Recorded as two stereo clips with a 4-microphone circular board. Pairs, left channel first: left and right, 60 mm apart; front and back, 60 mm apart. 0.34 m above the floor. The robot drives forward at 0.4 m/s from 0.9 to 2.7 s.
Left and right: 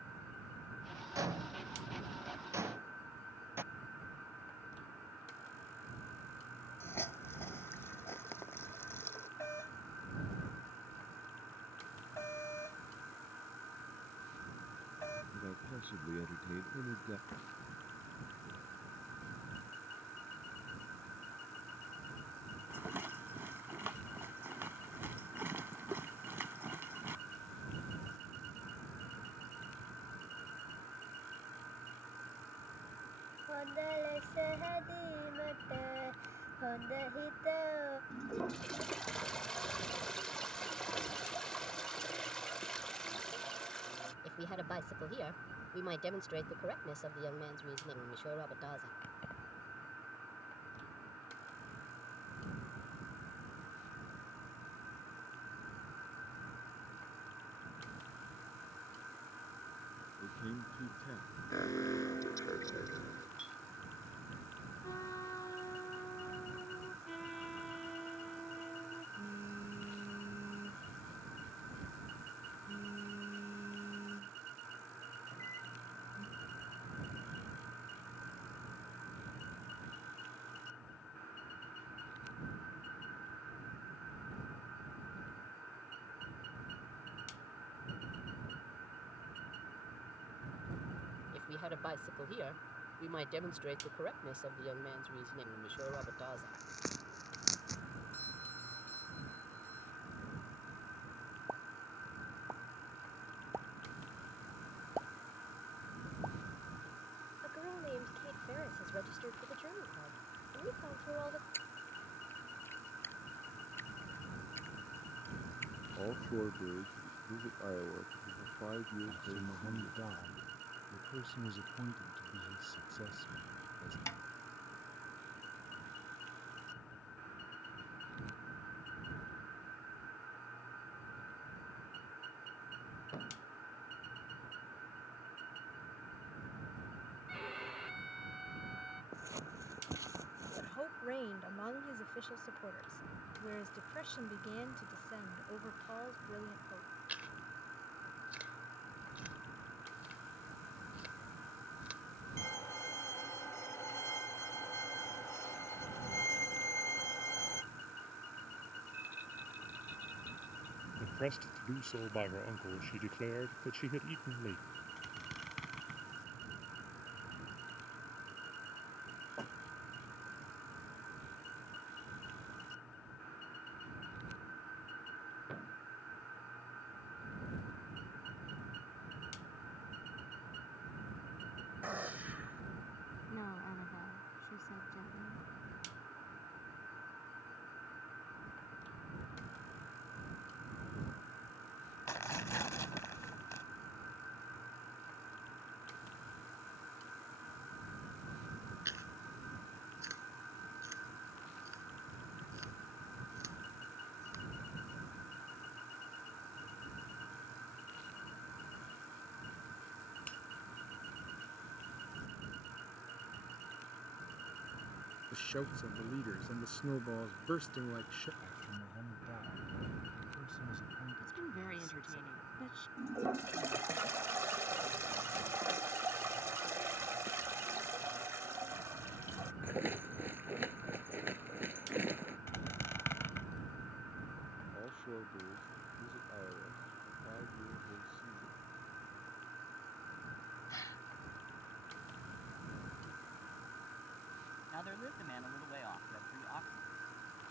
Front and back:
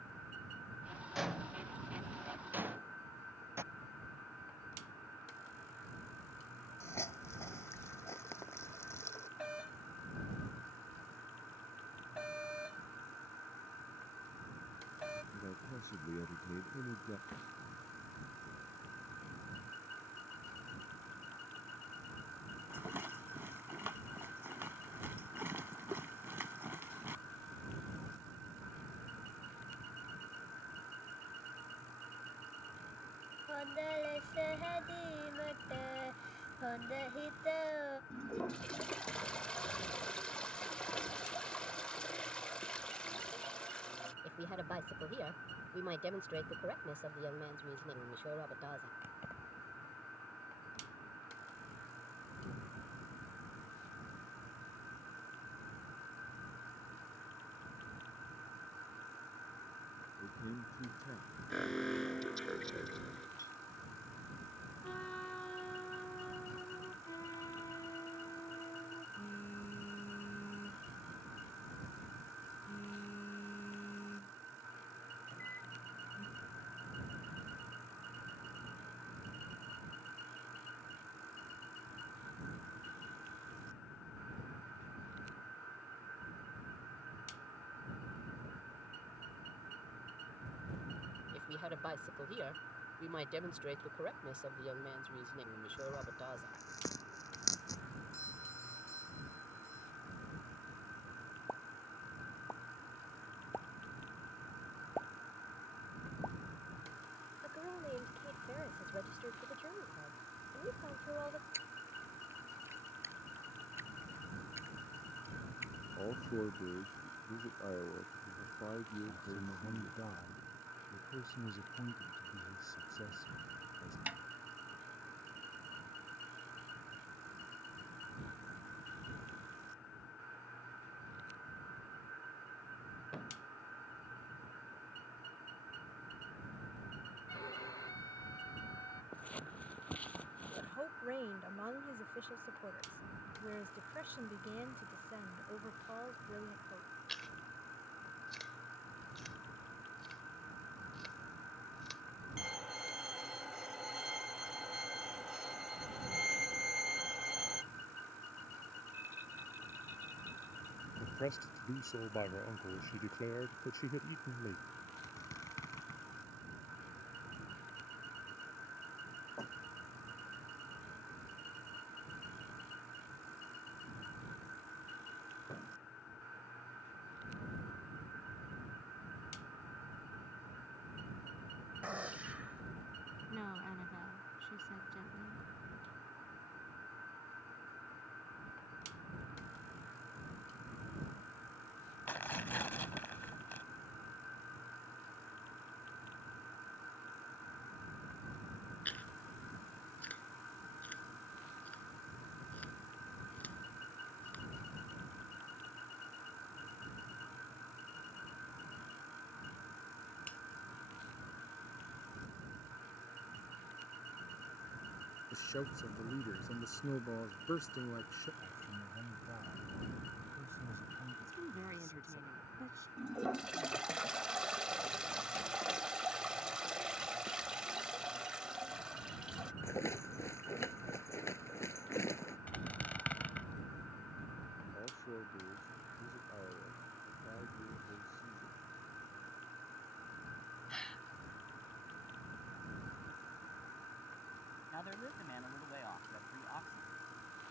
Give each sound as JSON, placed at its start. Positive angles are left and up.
{"t": 1.1, "sound": "footsteps", "azimuth_deg": -95}
{"t": 6.8, "sound": "a hiss", "azimuth_deg": 45}
{"t": 9.4, "sound": "a doorbell", "azimuth_deg": 110}
{"t": 15.3, "sound": "a man speaking", "azimuth_deg": -30}
{"t": 17.3, "sound": "a door slam", "azimuth_deg": 65}
{"t": 22.7, "sound": "a rattle", "azimuth_deg": -135}
{"t": 33.5, "sound": "singing", "azimuth_deg": -85}
{"t": 38.1, "sound": "a toilet flushing", "azimuth_deg": 35}
{"t": 44.2, "sound": "a woman speaking", "azimuth_deg": 165}
{"t": 49.0, "sound": "keys jangling", "azimuth_deg": 140}
{"t": 60.2, "sound": "a man speaking", "azimuth_deg": 25}
{"t": 61.5, "sound": "an alarm", "azimuth_deg": 85}
{"t": 63.4, "sound": "a clink", "azimuth_deg": -15}
{"t": 64.8, "sound": "a trumpet", "azimuth_deg": 70}
{"t": 67.0, "sound": "a trumpet", "azimuth_deg": -5}
{"t": 69.2, "sound": "a phone buzzing", "azimuth_deg": -50}
{"t": 75.3, "sound": "a microwave", "azimuth_deg": 60}
{"t": 91.3, "sound": "a woman speaking", "azimuth_deg": -130}
{"t": 95.8, "sound": "tearing paper", "azimuth_deg": 5}
{"t": 98.1, "sound": "a doorbell", "azimuth_deg": 35}
{"t": 101.5, "sound": "a pop", "azimuth_deg": -55}
{"t": 107.4, "sound": "a woman speaking", "azimuth_deg": -150}
{"t": 111.5, "sound": "chewing", "azimuth_deg": 135}
{"t": 116.0, "sound": "a man speaking", "azimuth_deg": 5}
{"t": 119.1, "sound": "a man speaking", "azimuth_deg": 0}
{"t": 124.1, "sound": "a snare drum", "azimuth_deg": 120}
{"t": 133.1, "sound": "a thud", "azimuth_deg": 85}
{"t": 137.3, "sound": "a violin", "azimuth_deg": -5}
{"t": 139.1, "sound": "scissors", "azimuth_deg": -65}
{"t": 140.6, "sound": "a woman speaking", "azimuth_deg": 150}
{"t": 147.1, "sound": "chewing", "azimuth_deg": -80}
{"t": 152.4, "sound": "a violin", "azimuth_deg": 100}
{"t": 158.9, "sound": "a rattle", "azimuth_deg": -140}
{"t": 161.0, "sound": "a man speaking", "azimuth_deg": 15}
{"t": 165.0, "sound": "a squeak", "azimuth_deg": 0}
{"t": 169.4, "sound": "a door slam", "azimuth_deg": 5}
{"t": 175.5, "sound": "a thud", "azimuth_deg": -10}
{"t": 181.8, "sound": "a gunshot", "azimuth_deg": -130}
{"t": 183.3, "sound": "a woman speaking", "azimuth_deg": 95}
{"t": 192.1, "sound": "tearing paper", "azimuth_deg": 55}
{"t": 198.8, "sound": "chewing", "azimuth_deg": -60}
{"t": 210.3, "sound": "a finger snap", "azimuth_deg": 45}
{"t": 215.3, "sound": "a man speaking", "azimuth_deg": 15}
{"t": 218.4, "sound": "a man speaking", "azimuth_deg": -160}
{"t": 221.2, "sound": "a woman speaking", "azimuth_deg": 165}
{"t": 223.0, "sound": "a toilet flushing", "azimuth_deg": -105}
{"t": 229.6, "sound": "a rattle", "azimuth_deg": -35}
{"t": 232.5, "sound": "a squeak", "azimuth_deg": 60}
{"t": 234.7, "sound": "a man speaking", "azimuth_deg": -15}
{"t": 240.7, "sound": "a gasp", "azimuth_deg": 80}
{"t": 244.7, "sound": "a man speaking", "azimuth_deg": 40}